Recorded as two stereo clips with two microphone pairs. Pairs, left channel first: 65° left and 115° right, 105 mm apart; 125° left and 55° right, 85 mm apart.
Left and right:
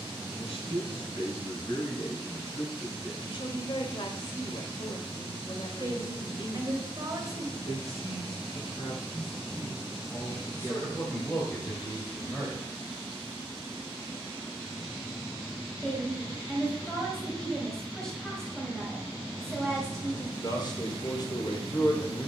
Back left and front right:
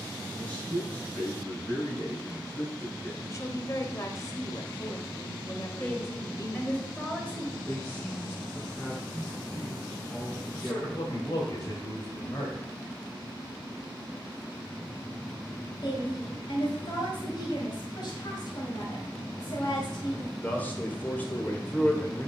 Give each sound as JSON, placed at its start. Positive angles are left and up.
{"t": 0.3, "sound": "a man speaking", "azimuth_deg": 50, "distance_m": 4.5}
{"t": 3.2, "sound": "a woman speaking", "azimuth_deg": 85, "distance_m": 1.4}
{"t": 5.8, "sound": "a woman speaking", "azimuth_deg": -165, "distance_m": 2.0}
{"t": 7.6, "sound": "a man speaking", "azimuth_deg": 50, "distance_m": 5.0}
{"t": 10.5, "sound": "a man speaking", "azimuth_deg": 130, "distance_m": 2.0}
{"t": 15.8, "sound": "a woman speaking", "azimuth_deg": 150, "distance_m": 2.0}
{"t": 20.4, "sound": "a man speaking", "azimuth_deg": 65, "distance_m": 1.4}